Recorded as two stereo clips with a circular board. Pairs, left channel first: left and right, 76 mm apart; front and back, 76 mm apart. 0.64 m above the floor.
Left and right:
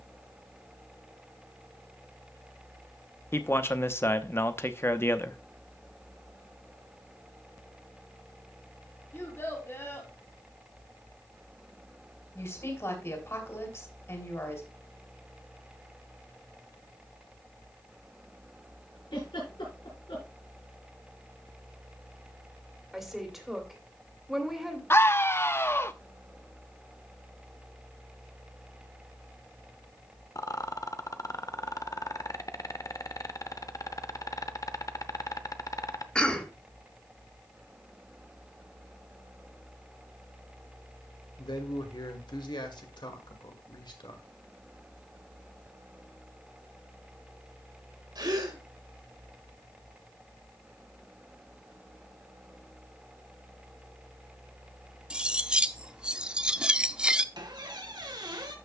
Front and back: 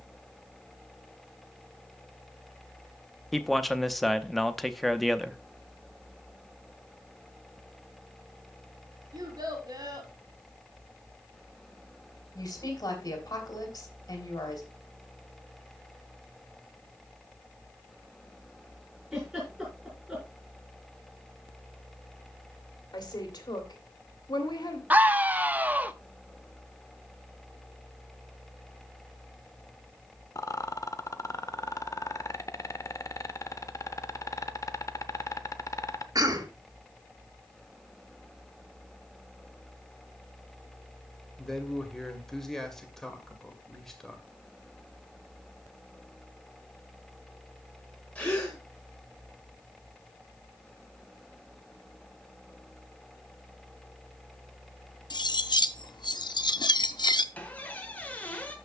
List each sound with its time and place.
3.3 s a man speaking: 90° left, 0.7 m
9.1 s a child speaking: 150° left, 3 m
12.3 s a woman speaking: 35° left, 3.5 m
19.1 s a giggle: 95° left, 4.5 m
22.9 s a woman speaking: 5° right, 2.5 m
24.9 s a scream: 125° left, 0.7 m
30.4 s a rattle: 45° left, 0.7 m
36.1 s a cough: 165° left, 1.5 m
41.4 s a man speaking: 85° left, 2.0 m
48.1 s a gasp: 75° right, 3 m
55.1 s cutlery clinking: 15° right, 0.5 m
57.4 s a squeak: 70° right, 1.3 m